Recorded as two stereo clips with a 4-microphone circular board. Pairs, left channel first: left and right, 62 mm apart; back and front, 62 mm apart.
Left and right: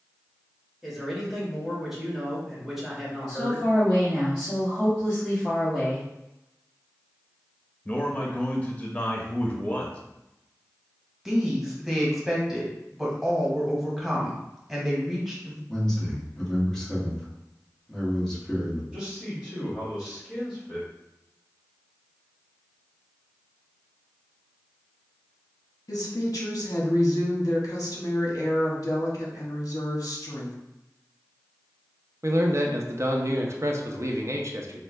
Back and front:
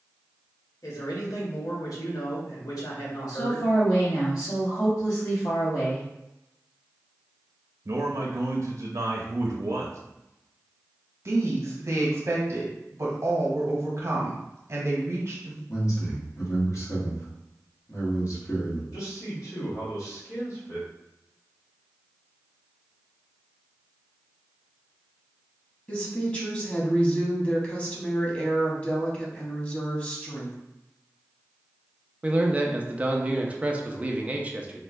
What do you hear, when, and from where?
0.8 s a man speaking: straight behind, 1.5 m
3.3 s a woman speaking: 175° left, 1.5 m
7.8 s a man speaking: 20° left, 0.6 m
11.2 s a woman speaking: 10° right, 1.1 m
15.7 s a man speaking: 170° left, 1.5 m
18.9 s a man speaking: 175° right, 1.6 m
25.9 s a woman speaking: 110° left, 1.1 m
32.2 s a man speaking: 65° right, 0.6 m